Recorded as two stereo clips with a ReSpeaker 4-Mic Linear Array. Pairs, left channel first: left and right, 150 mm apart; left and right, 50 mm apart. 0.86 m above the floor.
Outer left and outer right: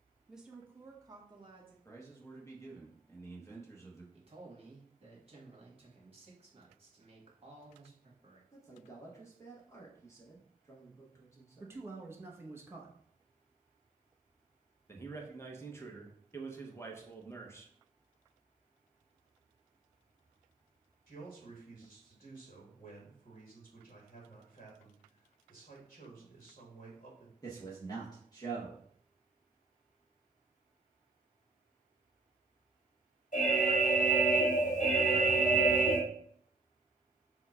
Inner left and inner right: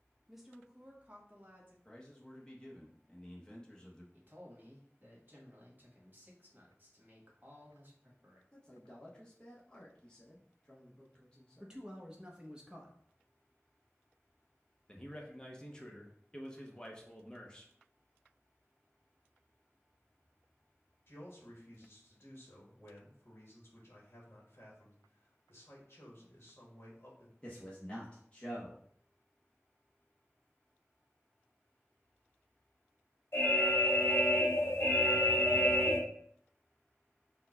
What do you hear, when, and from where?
0.3 s a woman speaking: centre (ahead or behind), 0.8 m; by 1.8 s 40° right (ahead or behind), 0.9 m
1.9 s a man speaking: 20° left (ahead or behind), 0.8 m
4.1 s a man speaking: 40° right (ahead or behind), 1.6 m
8.5 s a man speaking: 20° left (ahead or behind), 1.0 m
11.6 s a man speaking: 15° right (ahead or behind), 0.9 m
14.9 s a man speaking: 15° left (ahead or behind), 0.7 m
21.1 s a man speaking: 50° left (ahead or behind), 1.2 m
27.4 s a man speaking: 25° left (ahead or behind), 0.9 m
33.3 s an alarm: 55° left (ahead or behind), 1.0 m